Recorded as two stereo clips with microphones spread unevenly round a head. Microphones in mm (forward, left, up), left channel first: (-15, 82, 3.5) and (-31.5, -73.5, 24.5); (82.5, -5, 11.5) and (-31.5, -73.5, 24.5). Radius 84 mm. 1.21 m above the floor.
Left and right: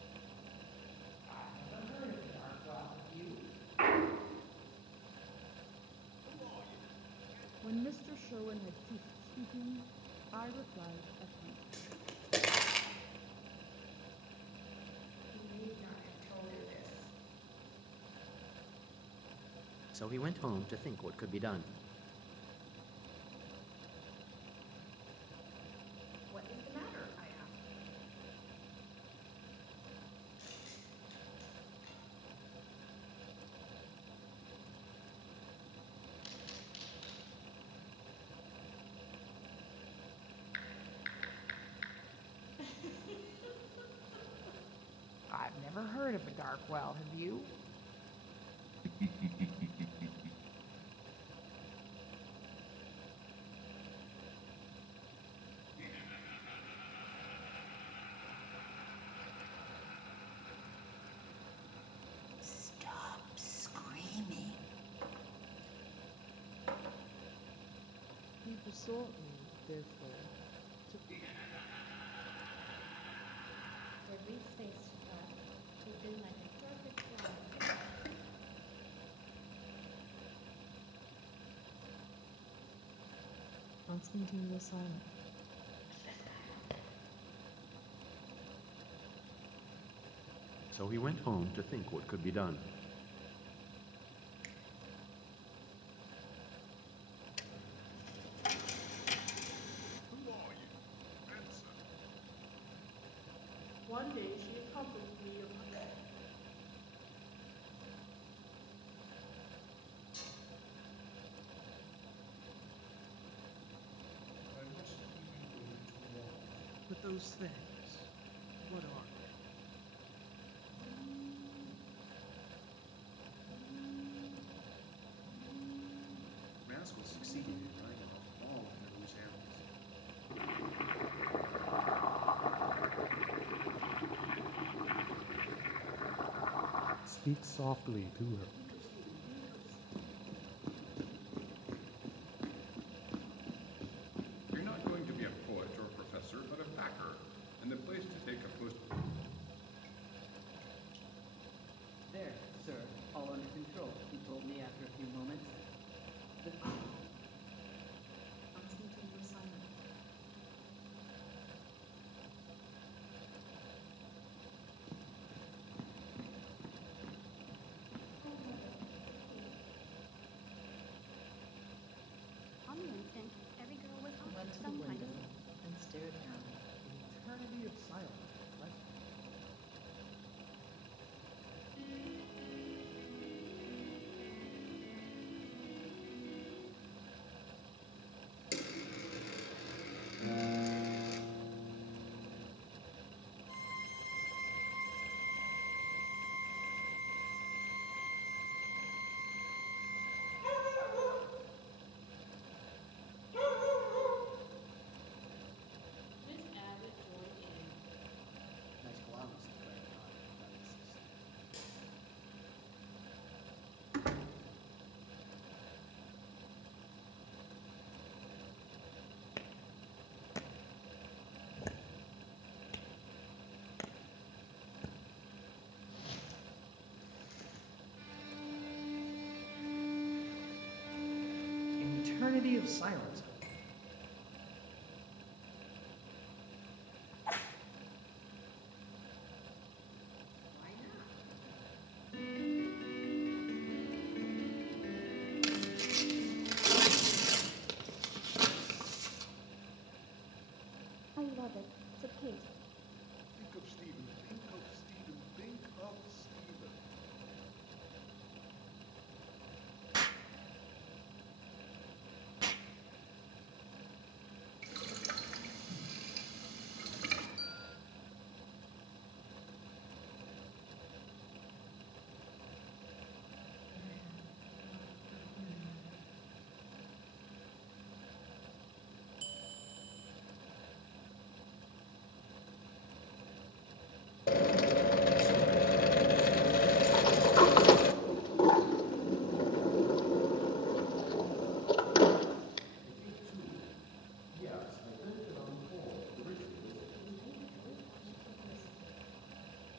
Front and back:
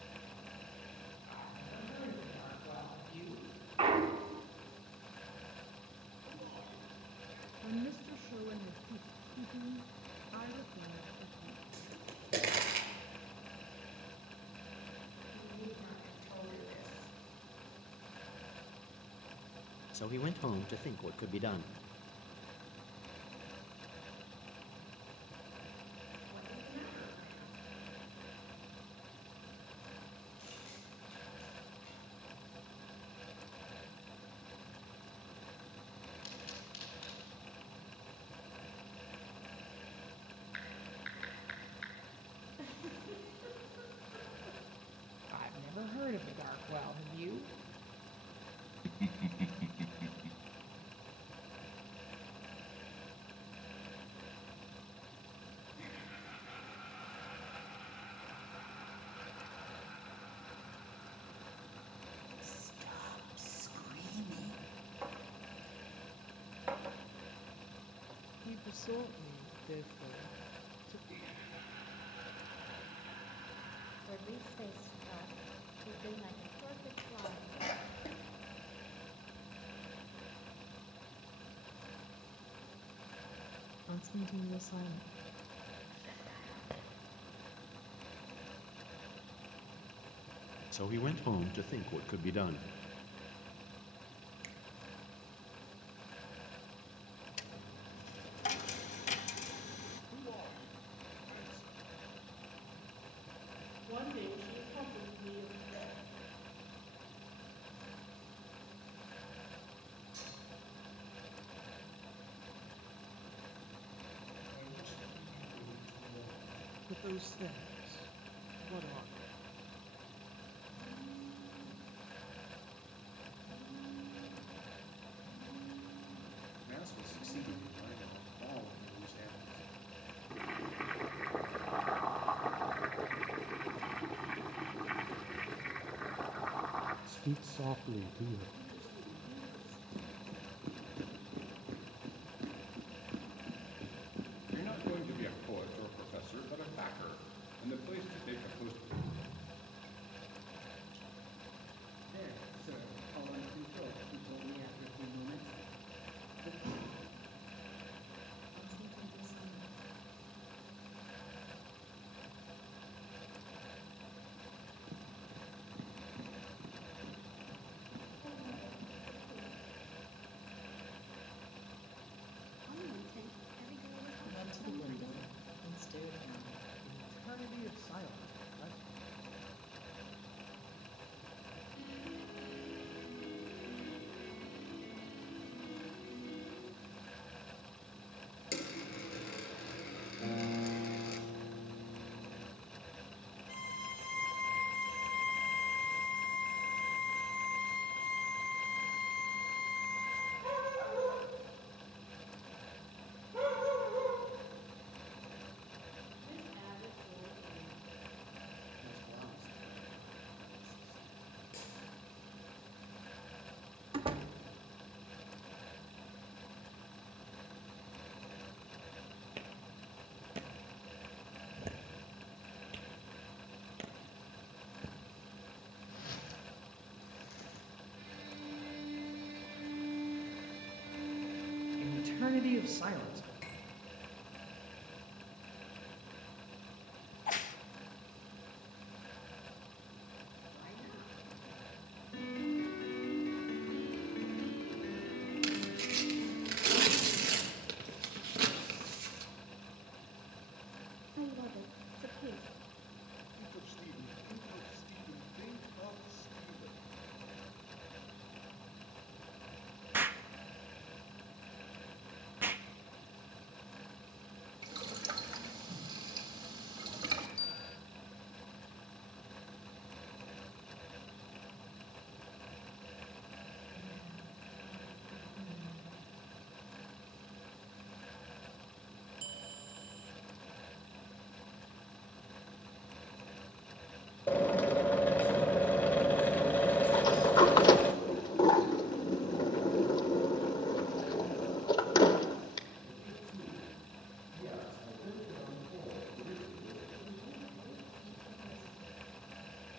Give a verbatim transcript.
When Mister Sherwin had ceased speaking, I replied quickly. You need not have told her this. So he went home to think what could be done. What is the matter? I asked. I've never heard of a dark well, have you? Stop screaming. He besought me, therefore, to... For brief space she thought he'd been like a torpid fly to her. Constantine was silent. So he went home to think what could be done. Who are you? Answer. One day she accompanied me on a walk. I wish to keep you waiting too long. But those things, what are they? Rascal succeeded in biting off all of their loose animals. Speak softly to her. You're not going to be a poet or a professor, but a packer, and the place to take a post... There, sir, all under control, he told me after a few moments. The... Constantine was silent. Oh, Mother, the cake. On the instant, every girl was off. He went to the window and stared out. An eternity of silence refreshed him. Nice blouse to clarify, if I insist. An eternity of silence. So, Kate. Think of Stephen, think of Stephen, think of Stephen.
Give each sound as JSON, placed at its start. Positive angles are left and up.
{"t": 1.2, "sound": "a woman speaking", "azimuth_deg": 10, "distance_m": 8.5}
{"t": 3.8, "sound": "a clunk", "azimuth_deg": -110, "distance_m": 1.2}
{"t": 6.3, "sound": "a man speaking", "azimuth_deg": -140, "distance_m": 5.0}
{"t": 7.6, "sound": "a woman speaking", "azimuth_deg": -170, "distance_m": 0.7}
{"t": 11.7, "sound": "a pop", "azimuth_deg": 175, "distance_m": 2.5}
{"t": 15.3, "sound": "a woman speaking", "azimuth_deg": 45, "distance_m": 5.5}
{"t": 19.9, "sound": "a man speaking", "azimuth_deg": -5, "distance_m": 0.7}
{"t": 26.3, "sound": "a woman speaking", "azimuth_deg": 180, "distance_m": 5.0}
{"t": 30.4, "sound": "crushing", "azimuth_deg": 90, "distance_m": 7.0}
{"t": 36.2, "sound": "a pop", "azimuth_deg": 25, "distance_m": 8.0}
{"t": 40.5, "sound": "typing on a keyboard", "azimuth_deg": 120, "distance_m": 2.5}
{"t": 42.6, "sound": "a giggle", "azimuth_deg": 135, "distance_m": 3.5}
{"t": 45.3, "sound": "a woman speaking", "azimuth_deg": 160, "distance_m": 0.7}
{"t": 48.9, "sound": "laughter", "azimuth_deg": -55, "distance_m": 0.9}
{"t": 55.8, "sound": "laughter", "azimuth_deg": 120, "distance_m": 2.0}
{"t": 62.4, "sound": "whispering", "azimuth_deg": 180, "distance_m": 2.5}
{"t": 65.0, "sound": "a clink", "azimuth_deg": -75, "distance_m": 1.4}
{"t": 68.5, "sound": "a woman speaking", "azimuth_deg": 20, "distance_m": 0.6}
{"t": 71.1, "sound": "laughter", "azimuth_deg": 165, "distance_m": 3.5}
{"t": 74.1, "sound": "a woman speaking", "azimuth_deg": -40, "distance_m": 2.0}
{"t": 77.0, "sound": "a sneeze", "azimuth_deg": 90, "distance_m": 2.0}
{"t": 83.9, "sound": "a woman speaking", "azimuth_deg": 40, "distance_m": 1.1}
{"t": 85.9, "sound": "whispering", "azimuth_deg": 130, "distance_m": 1.2}
{"t": 90.7, "sound": "a man speaking", "azimuth_deg": 5, "distance_m": 0.8}
{"t": 94.4, "sound": "a finger snap", "azimuth_deg": -105, "distance_m": 1.0}
{"t": 97.4, "sound": "a dropped coin", "azimuth_deg": 45, "distance_m": 0.6}
{"t": 100.1, "sound": "a man speaking", "azimuth_deg": 90, "distance_m": 1.4}
{"t": 103.9, "sound": "a woman speaking", "azimuth_deg": 155, "distance_m": 3.5}
{"t": 105.7, "sound": "dripping", "azimuth_deg": 60, "distance_m": 7.0}
{"t": 110.1, "sound": "dishes clattering", "azimuth_deg": 145, "distance_m": 7.5}
{"t": 114.5, "sound": "a man speaking", "azimuth_deg": 5, "distance_m": 5.5}
{"t": 116.9, "sound": "a woman speaking", "azimuth_deg": -100, "distance_m": 1.0}
{"t": 120.7, "sound": "a phone buzzing", "azimuth_deg": 15, "distance_m": 8.0}
{"t": 126.7, "sound": "a man speaking", "azimuth_deg": 75, "distance_m": 2.5}
{"t": 130.3, "sound": "boiling", "azimuth_deg": 130, "distance_m": 0.9}
{"t": 137.1, "sound": "a man speaking", "azimuth_deg": 150, "distance_m": 0.6}
{"t": 138.6, "sound": "a man speaking", "azimuth_deg": -125, "distance_m": 2.5}
{"t": 139.9, "sound": "footsteps", "azimuth_deg": -155, "distance_m": 4.0}
{"t": 144.5, "sound": "a man speaking", "azimuth_deg": 80, "distance_m": 2.0}
{"t": 148.9, "sound": "dripping", "azimuth_deg": -175, "distance_m": 4.0}
{"t": 152.1, "sound": "a man speaking", "azimuth_deg": 180, "distance_m": 1.9}
{"t": 156.6, "sound": "a thud", "azimuth_deg": 165, "distance_m": 5.0}
{"t": 158.5, "sound": "a woman speaking", "azimuth_deg": 180, "distance_m": 3.0}
{"t": 164.9, "sound": "footsteps", "azimuth_deg": -155, "distance_m": 3.0}
{"t": 168.2, "sound": "a woman speaking", "azimuth_deg": 90, "distance_m": 5.0}
{"t": 172.7, "sound": "a woman speaking", "azimuth_deg": 165, "distance_m": 1.3}
{"t": 174.2, "sound": "a woman speaking", "azimuth_deg": -10, "distance_m": 2.5}
{"t": 176.8, "sound": "a man speaking", "azimuth_deg": -25, "distance_m": 1.4}
{"t": 181.8, "sound": "a piano", "azimuth_deg": 35, "distance_m": 5.5}
{"t": 188.5, "sound": "a dropped coin", "azimuth_deg": 50, "distance_m": 2.5}
{"t": 190.2, "sound": "a guitar", "azimuth_deg": 80, "distance_m": 5.0}
{"t": 193.5, "sound": "a violin", "azimuth_deg": 15, "distance_m": 7.5}
{"t": 200.4, "sound": "a dog barking", "azimuth_deg": 130, "distance_m": 8.5}
{"t": 206.2, "sound": "a woman speaking", "azimuth_deg": 140, "distance_m": 3.5}
{"t": 208.8, "sound": "a man speaking", "azimuth_deg": -165, "distance_m": 4.0}
{"t": 211.5, "sound": "breaking glass", "azimuth_deg": 70, "distance_m": 8.5}
{"t": 213.9, "sound": "a door slam", "azimuth_deg": -105, "distance_m": 1.2}
{"t": 219.4, "sound": "a clap", "azimuth_deg": 155, "distance_m": 1.2}
{"t": 225.9, "sound": "footsteps", "azimuth_deg": 20, "distance_m": 2.5}
{"t": 228.0, "sound": "a violin", "azimuth_deg": -170, "distance_m": 3.5}
{"t": 231.8, "sound": "a man speaking", "azimuth_deg": -135, "distance_m": 2.5}
{"t": 233.4, "sound": "cutlery clinking", "azimuth_deg": 25, "distance_m": 2.5}
{"t": 237.1, "sound": "a crack", "azimuth_deg": 5, "distance_m": 0.8}
{"t": 240.5, "sound": "a woman speaking", "azimuth_deg": 55, "distance_m": 3.0}
{"t": 242.1, "sound": "a piano", "azimuth_deg": 45, "distance_m": 5.0}
{"t": 245.4, "sound": "tearing paper", "azimuth_deg": -165, "distance_m": 2.0}
{"t": 251.2, "sound": "a woman speaking", "azimuth_deg": -165, "distance_m": 1.0}
{"t": 253.4, "sound": "a man speaking", "azimuth_deg": -5, "distance_m": 1.7}
{"t": 259.9, "sound": "an explosion", "azimuth_deg": -100, "distance_m": 0.5}
{"t": 264.6, "sound": "boiling", "azimuth_deg": -100, "distance_m": 1.9}
{"t": 267.4, "sound": "a bell", "azimuth_deg": -15, "distance_m": 1.5}
{"t": 273.7, "sound": "a woman speaking", "azimuth_deg": 105, "distance_m": 4.5}
{"t": 279.2, "sound": "a bell", "azimuth_deg": -140, "distance_m": 1.8}
{"t": 284.3, "sound": "a drill", "azimuth_deg": 110, "distance_m": 0.9}
{"t": 286.9, "sound": "a sliding door", "azimuth_deg": 50, "distance_m": 0.9}
{"t": 292.8, "sound": "a man speaking", "azimuth_deg": 145, "distance_m": 8.0}
{"t": 296.9, "sound": "a woman speaking", "azimuth_deg": 150, "distance_m": 10.0}